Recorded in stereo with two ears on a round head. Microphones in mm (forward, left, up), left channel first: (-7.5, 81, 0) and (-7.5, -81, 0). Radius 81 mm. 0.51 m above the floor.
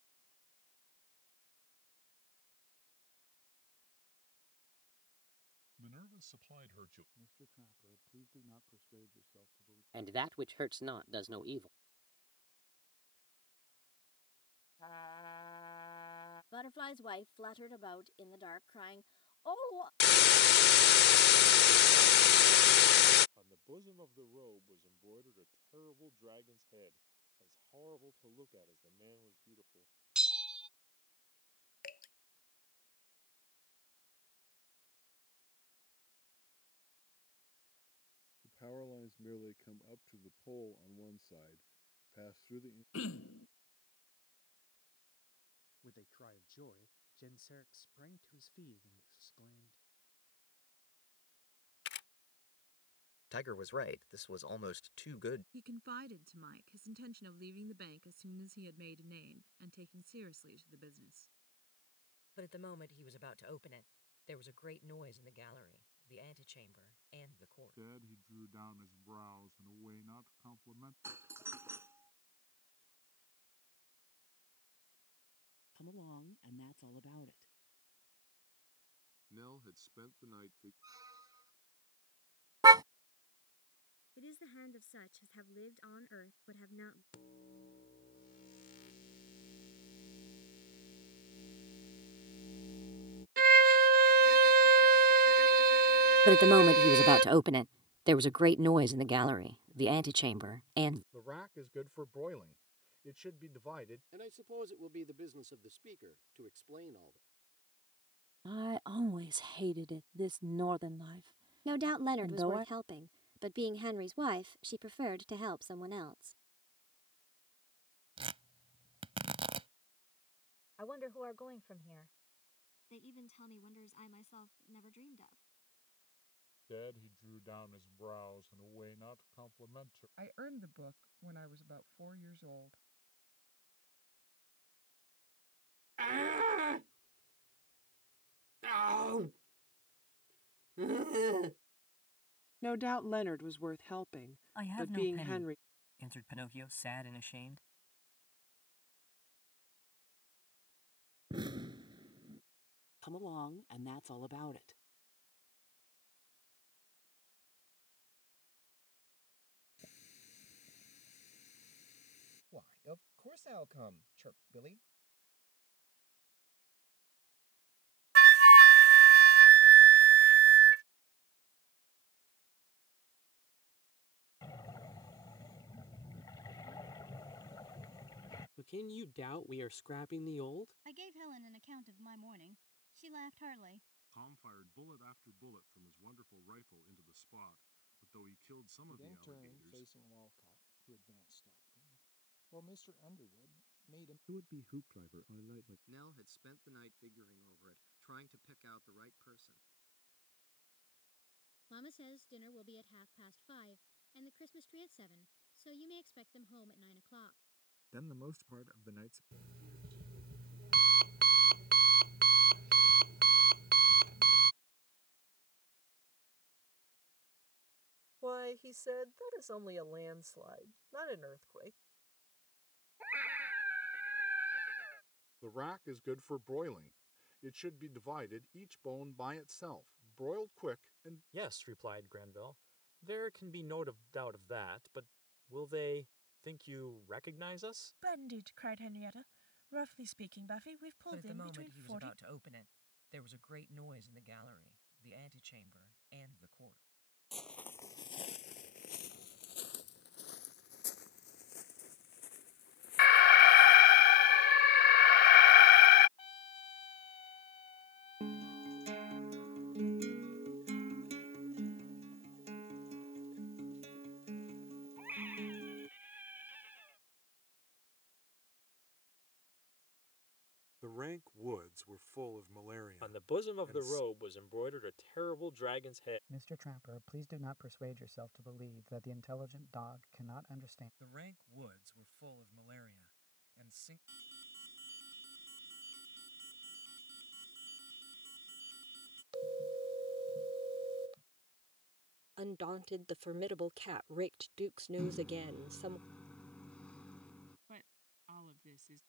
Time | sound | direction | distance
5.8 | a man speaking | 45° right (ahead or behind) | ?
7.2 | a man speaking | 10° right (ahead or behind) | ?
9.9 | a man speaking | 25° right (ahead or behind) | ?
14.8 | a trumpet | 25° left (ahead or behind) | ?
16.5 | a woman speaking | 25° left (ahead or behind) | ?
20.0 | a hiss | 60° left (ahead or behind) | ?
23.4 | a man speaking | 20° right (ahead or behind) | ?
30.1 | a bell | 5° right (ahead or behind) | ?
31.8 | dripping | 50° left (ahead or behind) | ?
38.4 | a man speaking | 20° left (ahead or behind) | ?
42.9 | throat clearing | 90° left | ?
45.8 | a man speaking | 55° left (ahead or behind) | ?
51.9 | a camera shutter | 65° left (ahead or behind) | ?
53.3 | a man speaking | 65° left (ahead or behind) | ?
55.5 | a woman speaking | 60° right (ahead or behind) | ?
62.4 | a woman speaking | 60° left (ahead or behind) | ?
67.8 | a man speaking | 20° right (ahead or behind) | ?
71.0 | a doorbell | 15° right (ahead or behind) | ?
75.8 | a woman speaking | 80° left | ?
79.3 | a man speaking | 20° right (ahead or behind) | ?
80.8 | a squeak | 20° right (ahead or behind) | ?
82.6 | a car horn | 20° right (ahead or behind) | ?
84.2 | a woman speaking | 75° left (ahead or behind) | ?
87.1 | a microwave | 45° left (ahead or behind) | ?
93.4 | a violin | 50° right (ahead or behind) | ?
96.2 | a woman speaking | 25° right (ahead or behind) | ?
101.1 | a man speaking | 5° right (ahead or behind) | ?
104.1 | a man speaking | 40° right (ahead or behind) | ?
108.5 | a woman speaking | 25° right (ahead or behind) | ?
111.7 | a woman speaking | 25° right (ahead or behind) | ?
118.2 | tearing paper | 30° right (ahead or behind) | ?
120.8 | a woman speaking | 5° left (ahead or behind) | ?
122.9 | a woman speaking | 35° left (ahead or behind) | ?
126.7 | a man speaking | 30° left (ahead or behind) | ?
130.2 | a woman speaking | 65° right (ahead or behind) | ?
136.0 | a shout | 45° right (ahead or behind) | ?
142.6 | a woman speaking | 10° left (ahead or behind) | ?
144.6 | a man speaking | 10° left (ahead or behind) | ?
151.3 | an explosion | 25° right (ahead or behind) | ?
153.0 | a woman speaking | 35° left (ahead or behind) | ?
159.8 | a running tap | 40° left (ahead or behind) | ?
162.5 | a man speaking | 40° right (ahead or behind) | ?
168.2 | a flute | 60° right (ahead or behind) | ?
174.4 | breathing | 20° left (ahead or behind) | ?
178.6 | a man speaking | 35° left (ahead or behind) | ?
180.8 | a woman speaking | 45° right (ahead or behind) | ?
184.1 | a man speaking | 65° right (ahead or behind) | ?
188.9 | a man speaking | 25° left (ahead or behind) | ?
194.3 | a man speaking | 45° right (ahead or behind) | ?
195.9 | a man speaking | 80° right | ?
201.7 | a woman speaking | 30° left (ahead or behind) | ?
207.9 | a man speaking | 15° right (ahead or behind) | ?
209.3 | an alarm clock | 50° right (ahead or behind) | ?
218.2 | a woman speaking | 20° right (ahead or behind) | ?
223.0 | a scream | 10° right (ahead or behind) | ?
225.4 | a man speaking | 5° right (ahead or behind) | ?
231.3 | a man speaking | 25° right (ahead or behind) | ?
238.0 | a woman speaking | 65° right (ahead or behind) | ?
241.1 | a woman speaking | 65° right (ahead or behind) | ?
247.3 | footsteps | centre (ahead or behind) | ?
253.0 | an alarm | 55° left (ahead or behind) | ?
256.2 | a trumpet | 30° left (ahead or behind) | ?
258.2 | a guitar | 35° right (ahead or behind) | ?
265.0 | a scream | 10° right (ahead or behind) | ?
270.8 | a man speaking | 15° right (ahead or behind) | ?
273.0 | a man speaking | 35° left (ahead or behind) | ?
276.3 | a man speaking | 20° right (ahead or behind) | ?
281.0 | a man speaking | 70° right (ahead or behind) | ?
284.1 | an alarm | 15° right (ahead or behind) | ?
289.3 | a phone ringing | 30° right (ahead or behind) | ?
292.4 | a woman speaking | 35° right (ahead or behind) | ?
295.0 | a microwave | 5° left (ahead or behind) | ?
297.7 | a woman speaking | 45° right (ahead or behind) | ?